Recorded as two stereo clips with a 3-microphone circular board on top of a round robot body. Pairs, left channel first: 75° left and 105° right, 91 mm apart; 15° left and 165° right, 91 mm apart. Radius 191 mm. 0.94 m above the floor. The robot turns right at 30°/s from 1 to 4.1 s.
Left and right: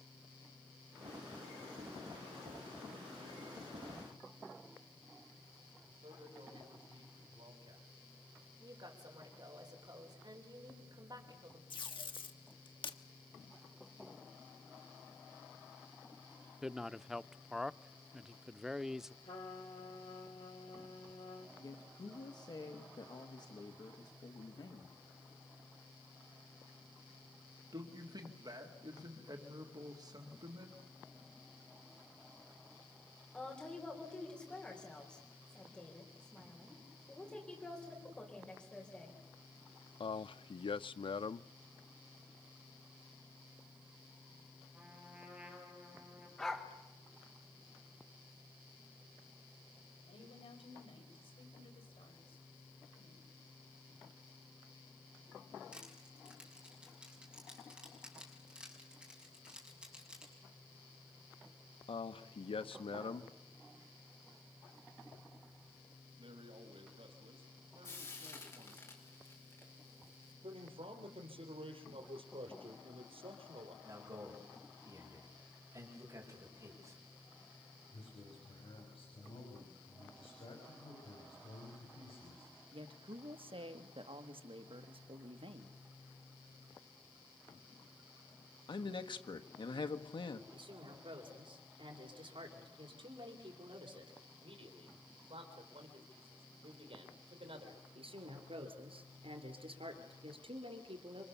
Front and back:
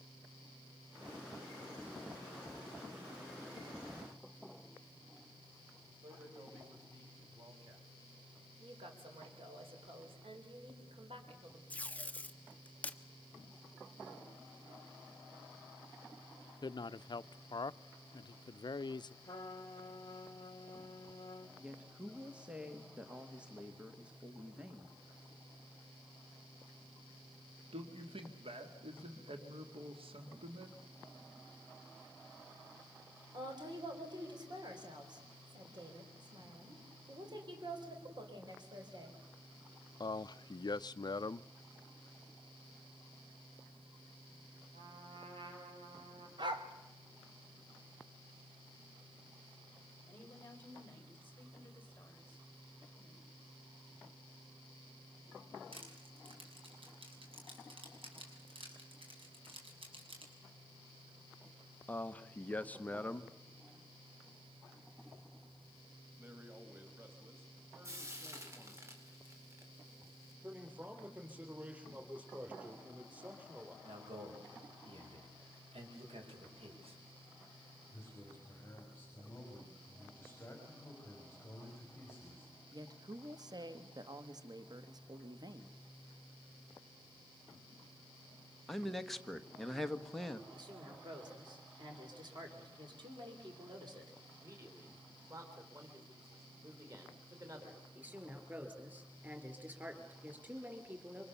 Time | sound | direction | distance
5.9 | a man speaking | 135° right | 6 m
8.6 | a woman speaking | 145° right | 4.5 m
11.7 | tape being pulled | 90° left | 1.5 m
16.6 | a man speaking | 20° right | 0.5 m
19.2 | a trumpet | 65° left | 0.8 m
21.6 | a woman speaking | 115° left | 1.8 m
27.7 | a man speaking | 150° right | 2 m
33.3 | a woman speaking | 155° left | 4.5 m
40.0 | a man speaking | 55° left | 0.6 m
44.7 | a trumpet | straight behind | 5 m
46.4 | a dog barking | 160° left | 1.4 m
50.1 | a woman speaking | 85° left | 5.5 m
55.7 | crushing | 175° left | 6 m
61.9 | a man speaking | 90° left | 0.9 m
66.2 | a man speaking | 100° right | 2.5 m
67.8 | frying | 135° left | 4.5 m
70.4 | a man speaking | 95° right | 3.5 m
73.8 | a man speaking | 160° right | 6 m
77.9 | a man speaking | 80° left | 6 m
82.7 | a woman speaking | 120° right | 1.2 m
88.7 | a man speaking | 105° left | 1.6 m
90.5 | a woman speaking | 125° right | 5 m
94.4 | a man speaking | 115° right | 3.5 m
98.0 | a woman speaking | 95° right | 4 m